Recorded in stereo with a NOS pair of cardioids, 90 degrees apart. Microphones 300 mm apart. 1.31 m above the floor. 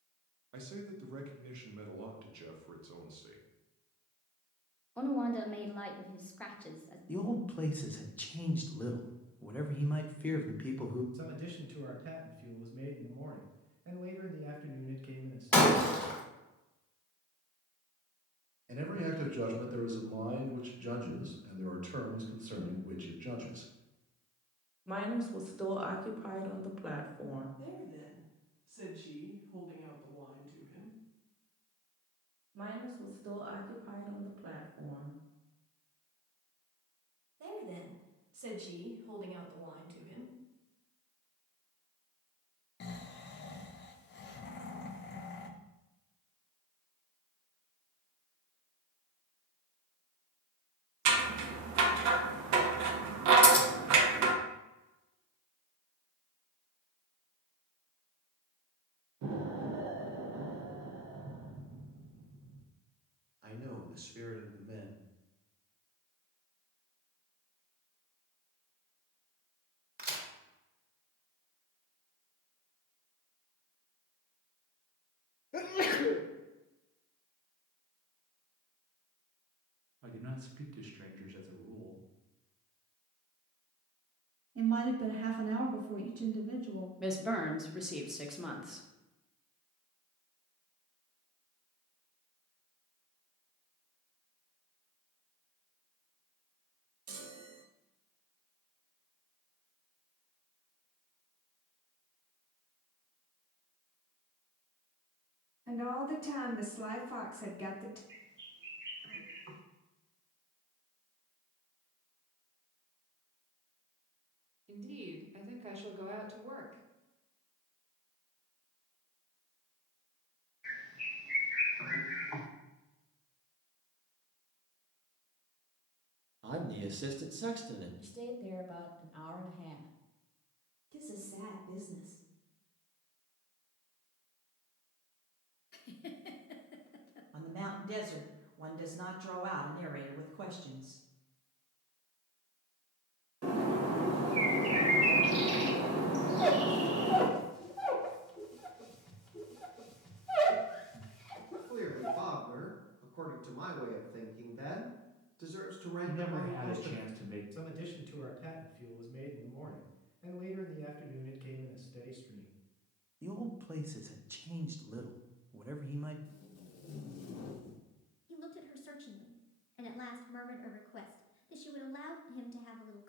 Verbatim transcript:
I say that the recognition meant a lot to Jeff for its own sake. Onuwanda made light of his scratches as The old places had changed little, whatever he might fear from people who. Some addition to our patent fuel was made in the morning, and later in the afternoon it came in a. In every act of judgment there is a mind which judges, and there are terms concerning which it judges. Miners were still occupied on the platform. There then, said she, holding out the wine to him. Miners were still occupied on the platform. There then, said she, holding out the wine to him. I know the spirit of the men. I do not speak to strangers as a rule. It might have been half an hour before each individual. Miss Burns received six months. And all the time the sly fox had got the... T- Indeed, I think I shall go out to work. I'm the assistant sexton. And... We stayed there about an hour and a half. This is sad business. On the mountain desert, one does not draw out a narrator with questions. Clearly, Bogner, according to my way of thinking, then, deserves to rank. Never had a chance to make. Some addition to our patent fuel was made in the morning, and later in the afternoon it came in a steady stream. The old places had changed little. Whatever he might... He looked at her searchingly, and at last murmured a request that she would allow him to have a little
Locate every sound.
0.5 s a man speaking: 70° right, 0.8 m
5.0 s a woman speaking: 5° left, 0.7 m
7.1 s a man speaking: 5° left, 0.6 m
11.1 s a man speaking: 55° right, 1.1 m
15.5 s breaking glass: 5° left, 1.2 m
18.7 s a man speaking: 25° right, 1.0 m
24.9 s a woman speaking: 5° right, 1.0 m
27.6 s a woman speaking: 65° right, 1.3 m
32.5 s a woman speaking: 65° right, 0.9 m
37.4 s a woman speaking: 65° right, 1.2 m
42.8 s snoring: 35° left, 0.5 m
51.0 s scissors: 70° right, 0.7 m
53.4 s scissors: 5° left, 0.8 m
59.2 s an explosion: 65° right, 0.7 m
63.4 s a man speaking: 35° right, 0.9 m
70.0 s a crack: 30° right, 1.0 m
75.5 s a sneeze: 30° left, 0.5 m
80.0 s a man speaking: 50° right, 0.8 m
84.5 s a woman speaking: 50° right, 1.1 m
87.0 s a woman speaking: straight ahead, 0.6 m
97.1 s a chime: 55° right, 0.6 m
105.7 s a woman speaking: 10° right, 1.2 m
108.1 s a bird: 40° right, 0.9 m
114.7 s a woman speaking: 20° right, 0.9 m
120.6 s a bird: straight ahead, 0.8 m
126.4 s a man speaking: 40° right, 0.7 m
128.0 s a woman speaking: straight ahead, 1.1 m
130.9 s a woman speaking: 60° right, 1.0 m
135.7 s a giggle: 35° left, 0.5 m
137.3 s a man speaking: 60° right, 0.8 m
143.4 s a bird: 60° right, 1.1 m
146.3 s a squeak: straight ahead, 0.8 m
151.7 s a man speaking: 65° right, 1.1 m
156.1 s a man speaking: 10° right, 1.2 m
157.5 s a man speaking: 5° left, 1.3 m
163.2 s a man speaking: 10° right, 0.5 m
166.2 s tape being pulled: 60° left, 0.6 m
168.3 s a woman speaking: 45° left, 0.8 m